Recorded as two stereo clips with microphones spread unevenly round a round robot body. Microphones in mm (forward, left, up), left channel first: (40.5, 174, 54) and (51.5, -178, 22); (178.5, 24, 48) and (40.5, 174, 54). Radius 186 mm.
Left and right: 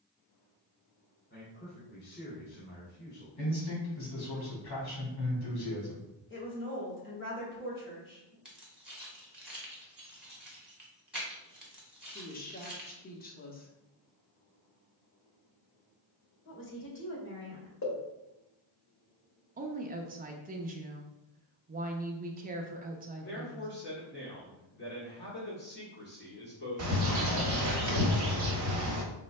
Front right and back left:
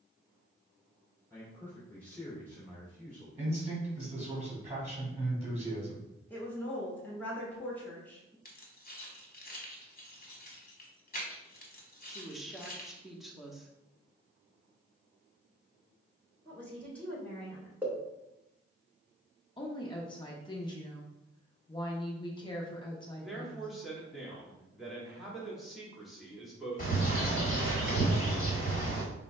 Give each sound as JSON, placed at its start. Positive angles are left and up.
{"t": 1.3, "sound": "a man speaking", "azimuth_deg": 35, "distance_m": 2.0}
{"t": 3.4, "sound": "a man speaking", "azimuth_deg": 55, "distance_m": 2.0}
{"t": 6.3, "sound": "a woman speaking", "azimuth_deg": 35, "distance_m": 1.4}
{"t": 8.4, "sound": "keys jangling", "azimuth_deg": -5, "distance_m": 1.5}
{"t": 12.1, "sound": "a woman speaking", "azimuth_deg": 40, "distance_m": 1.0}
{"t": 16.4, "sound": "a woman speaking", "azimuth_deg": 35, "distance_m": 2.5}
{"t": 17.8, "sound": "a pop", "azimuth_deg": 50, "distance_m": 1.7}
{"t": 19.6, "sound": "a woman speaking", "azimuth_deg": -80, "distance_m": 0.7}
{"t": 23.2, "sound": "a man speaking", "azimuth_deg": 40, "distance_m": 1.4}
{"t": 26.8, "sound": "a bird", "azimuth_deg": -75, "distance_m": 1.3}